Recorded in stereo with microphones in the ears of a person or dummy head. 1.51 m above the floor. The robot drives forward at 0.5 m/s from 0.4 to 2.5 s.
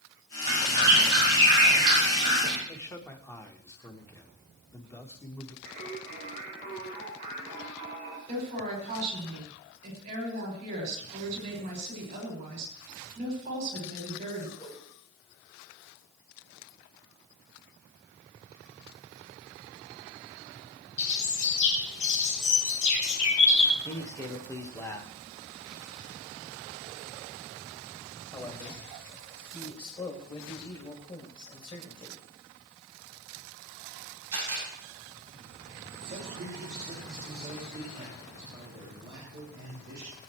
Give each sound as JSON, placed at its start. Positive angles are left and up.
{"t": 0.5, "sound": "a bird", "side_deg": -25, "distance_m": 9.0}
{"t": 2.7, "sound": "a man speaking", "side_deg": 10, "distance_m": 1.6}
{"t": 5.7, "sound": "singing", "side_deg": -40, "distance_m": 6.5}
{"t": 8.3, "sound": "a woman speaking", "side_deg": -40, "distance_m": 7.5}
{"t": 14.6, "sound": "a whoosh", "side_deg": 25, "distance_m": 6.0}
{"t": 21.0, "sound": "a bird", "side_deg": 40, "distance_m": 3.5}
{"t": 23.7, "sound": "a man speaking", "side_deg": 15, "distance_m": 1.8}
{"t": 28.3, "sound": "a man speaking", "side_deg": 20, "distance_m": 3.0}
{"t": 34.3, "sound": "a camera shutter", "side_deg": -15, "distance_m": 10.0}
{"t": 36.0, "sound": "a man speaking", "side_deg": -20, "distance_m": 6.0}